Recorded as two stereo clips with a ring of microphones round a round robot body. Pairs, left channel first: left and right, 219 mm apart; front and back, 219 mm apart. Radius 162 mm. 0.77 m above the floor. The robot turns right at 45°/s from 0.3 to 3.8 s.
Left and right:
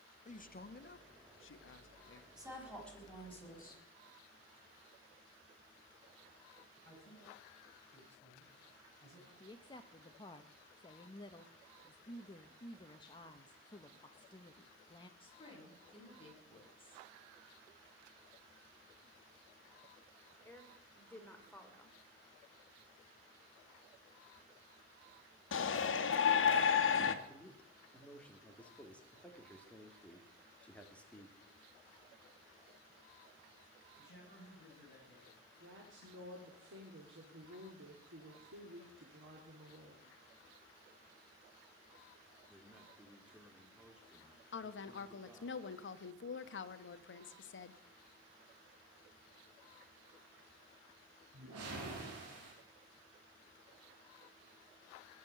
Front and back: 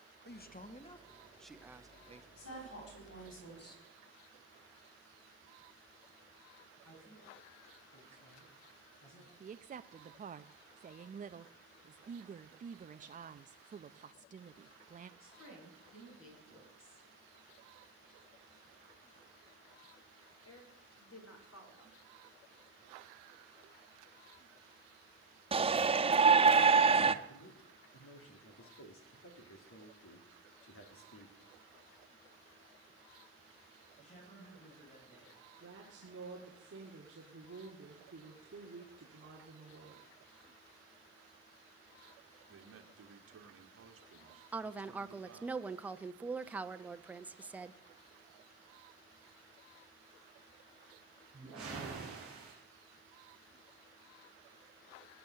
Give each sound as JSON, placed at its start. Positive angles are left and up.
{"t": 0.2, "sound": "a man speaking", "azimuth_deg": 35, "distance_m": 1.2}
{"t": 2.4, "sound": "a woman speaking", "azimuth_deg": -20, "distance_m": 7.0}
{"t": 6.8, "sound": "a man speaking", "azimuth_deg": 30, "distance_m": 9.5}
{"t": 9.4, "sound": "a woman speaking", "azimuth_deg": 150, "distance_m": 0.6}
{"t": 15.2, "sound": "a woman speaking", "azimuth_deg": 25, "distance_m": 7.0}
{"t": 20.4, "sound": "a woman speaking", "azimuth_deg": 10, "distance_m": 3.5}
{"t": 25.5, "sound": "a shout", "azimuth_deg": 115, "distance_m": 1.4}
{"t": 27.3, "sound": "a man speaking", "azimuth_deg": 5, "distance_m": 2.5}
{"t": 34.0, "sound": "a man speaking", "azimuth_deg": 60, "distance_m": 9.0}
{"t": 35.6, "sound": "a woman speaking", "azimuth_deg": -135, "distance_m": 1.9}
{"t": 42.5, "sound": "a man speaking", "azimuth_deg": -175, "distance_m": 1.9}
{"t": 44.5, "sound": "a woman speaking", "azimuth_deg": 95, "distance_m": 1.0}
{"t": 51.3, "sound": "a whoosh", "azimuth_deg": -90, "distance_m": 4.5}